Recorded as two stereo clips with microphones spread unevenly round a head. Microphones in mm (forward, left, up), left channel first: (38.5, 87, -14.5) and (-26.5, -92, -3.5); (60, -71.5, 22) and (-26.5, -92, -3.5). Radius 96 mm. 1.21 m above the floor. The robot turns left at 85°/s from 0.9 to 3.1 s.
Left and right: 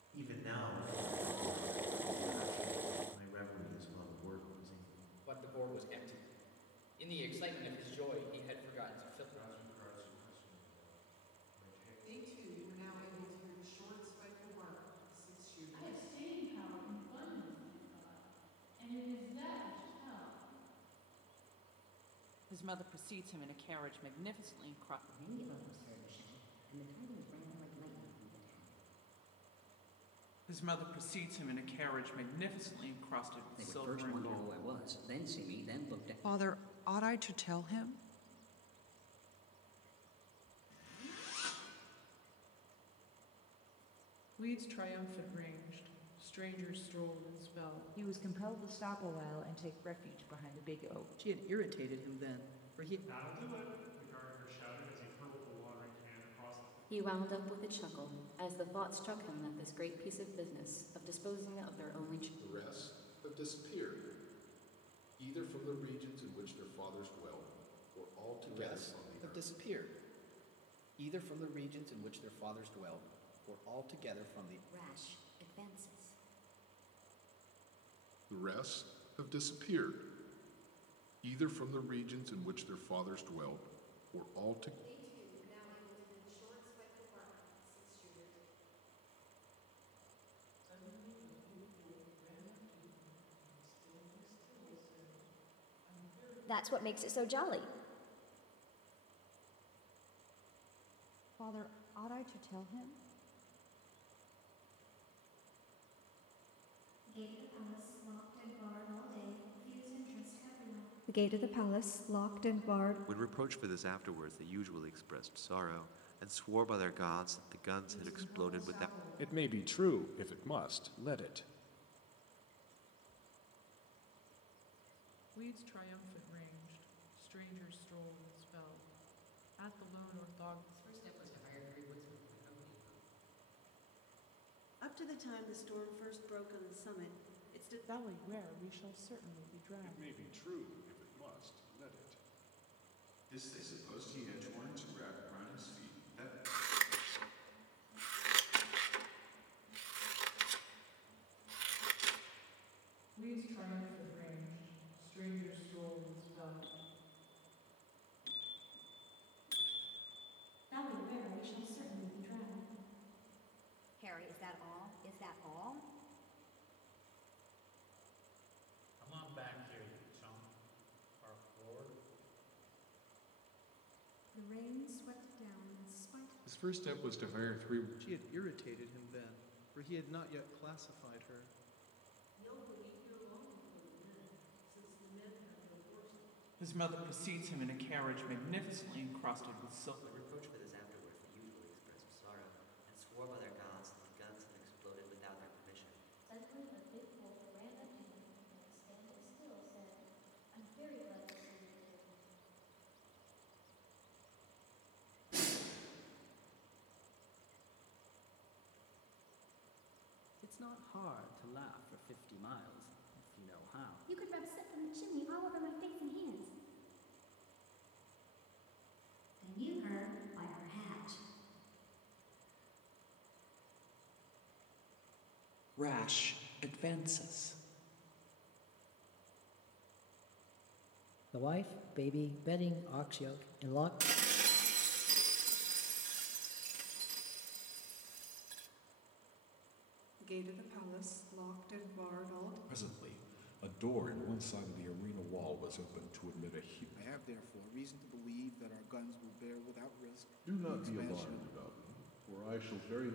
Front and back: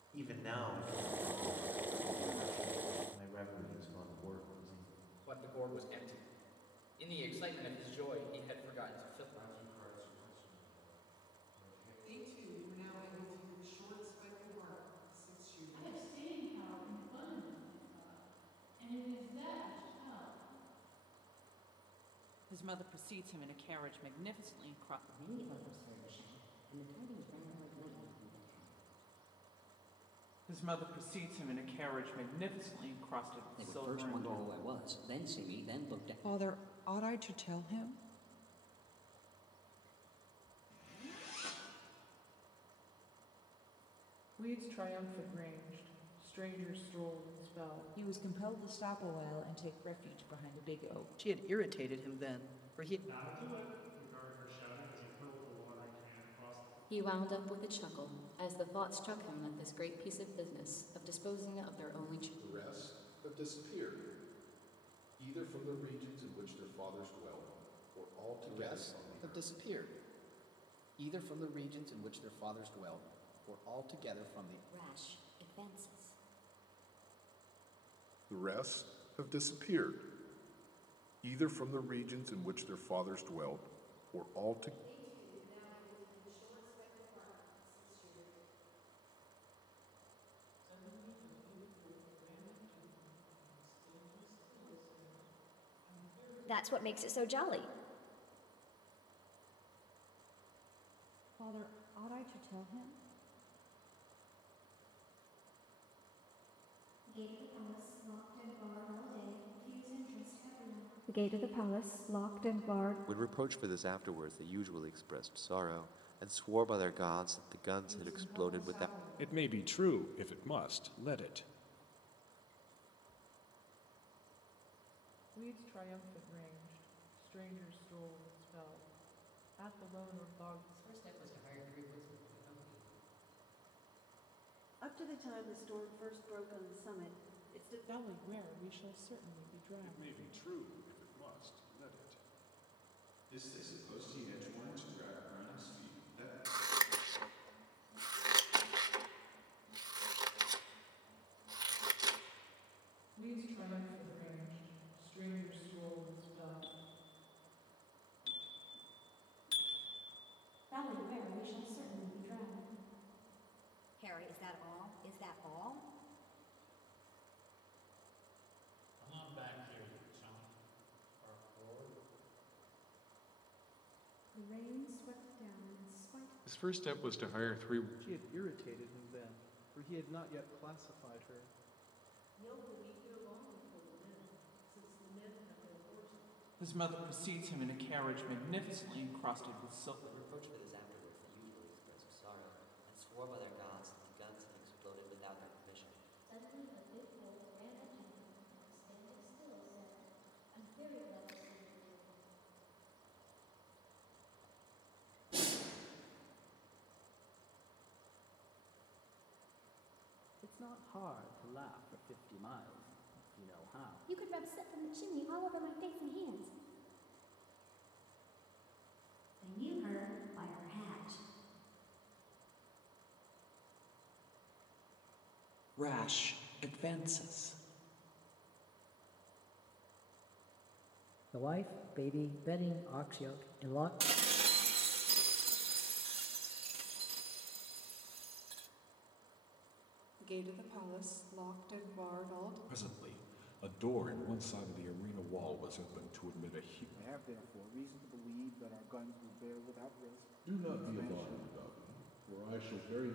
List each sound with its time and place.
0.1 s a man speaking: 85° right, 5 m; by 5.0 s 90° left, 5 m
5.3 s a man speaking: 20° left, 4 m
9.3 s a man speaking: 125° left, 7 m
12.0 s a woman speaking: straight behind, 10 m
15.7 s a woman speaking: 140° left, 8.5 m
22.5 s a woman speaking: straight behind, 0.9 m
25.1 s a man speaking: 165° right, 2.5 m
30.5 s a woman speaking: 110° left, 1.7 m
33.6 s a man speaking: 155° right, 1.7 m
36.2 s a woman speaking: 40° left, 0.5 m
40.7 s a zipper: 50° left, 1.5 m
44.4 s a woman speaking: 110° left, 2 m
48.0 s a woman speaking: 10° right, 1.0 m
51.2 s a man speaking: 75° right, 1.2 m
53.1 s a man speaking: 145° left, 9 m
56.9 s a woman speaking: 10° right, 2.5 m
62.4 s a man speaking: 135° left, 3.5 m
68.5 s a man speaking: 165° right, 1.4 m
74.7 s a woman speaking: 160° right, 2 m
78.3 s a man speaking: 115° right, 1.1 m
84.8 s a woman speaking: 160° left, 5 m
90.6 s a woman speaking: straight behind, 9 m
96.5 s a woman speaking: 5° left, 1.0 m
101.4 s a woman speaking: 145° left, 0.6 m
107.1 s a woman speaking: 135° left, 8 m
111.1 s a woman speaking: 100° left, 0.6 m
113.1 s a man speaking: 125° right, 0.5 m
117.9 s a woman speaking: 95° left, 7 m
119.2 s a man speaking: straight ahead, 0.5 m
125.3 s a woman speaking: 95° left, 1.3 m
130.7 s a man speaking: 70° left, 6 m
134.8 s a woman speaking: 105° left, 2 m
137.9 s a woman speaking: 175° left, 1.4 m
139.8 s a man speaking: 25° right, 3 m
143.3 s a man speaking: 160° left, 9 m
146.4 s scissors: 115° right, 0.7 m
153.2 s a woman speaking: 175° left, 8.5 m
156.6 s a bell: 5° right, 3.5 m
160.7 s a woman speaking: 110° left, 8.5 m
164.0 s a woman speaking: 15° right, 1.8 m
169.0 s a man speaking: 170° left, 4.5 m
174.3 s a woman speaking: 55° left, 2 m
176.5 s a man speaking: 70° right, 1.3 m
178.0 s a man speaking: 90° left, 1.1 m
182.4 s a woman speaking: 75° left, 4.5 m
186.6 s a woman speaking: 165° right, 2.0 m
190.0 s a man speaking: 145° right, 3 m
196.3 s a woman speaking: 150° left, 9.5 m
201.3 s a finger snap: 50° left, 6.5 m
205.3 s breathing: 160° right, 3 m
210.4 s a man speaking: 100° left, 1.0 m
214.1 s a woman speaking: 145° right, 1.3 m
219.4 s a woman speaking: 100° left, 8.5 m
225.8 s a woman speaking: 20° left, 1.3 m
231.3 s a man speaking: 90° left, 0.6 m
234.0 s dishes clattering: 155° right, 0.8 m
240.2 s a woman speaking: 150° right, 2.5 m
242.7 s a man speaking: 20° left, 1.8 m
246.9 s a man speaking: 115° left, 0.9 m
250.4 s a man speaking: 170° left, 1.5 m